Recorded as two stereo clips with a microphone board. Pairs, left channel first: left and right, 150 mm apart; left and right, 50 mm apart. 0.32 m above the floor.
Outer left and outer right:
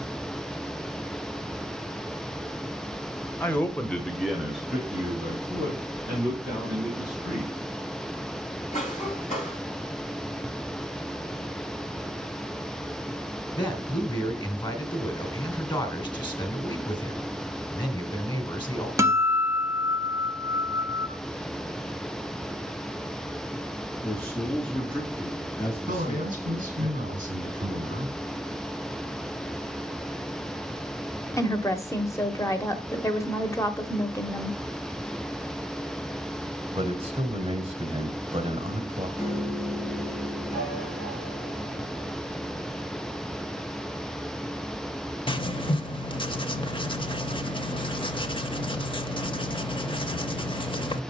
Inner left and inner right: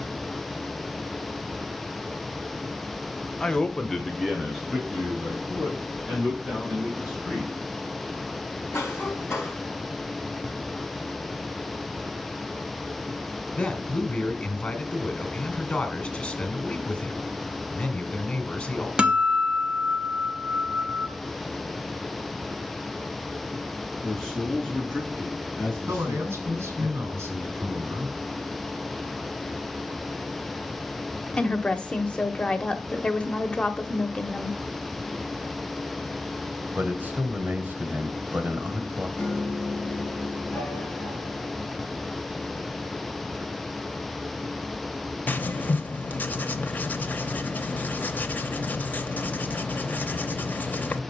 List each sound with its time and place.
3.4 s a man speaking: 15° left (ahead or behind), 1.1 m; by 7.5 s 10° right (ahead or behind), 5.5 m
8.7 s a cough: 50° left (ahead or behind), 2.5 m
13.5 s a man speaking: 30° left (ahead or behind), 1.4 m
19.0 s a guitar: 20° right (ahead or behind), 1.1 m
24.0 s a man speaking: 10° left (ahead or behind), 5.5 m
25.9 s a man speaking: 55° right (ahead or behind), 3.5 m
31.4 s a woman speaking: 20° left (ahead or behind), 0.8 m
36.7 s a man speaking: 35° right (ahead or behind), 1.4 m
39.2 s a piano: 40° left (ahead or behind), 3.5 m
45.3 s writing: 35° left (ahead or behind), 0.7 m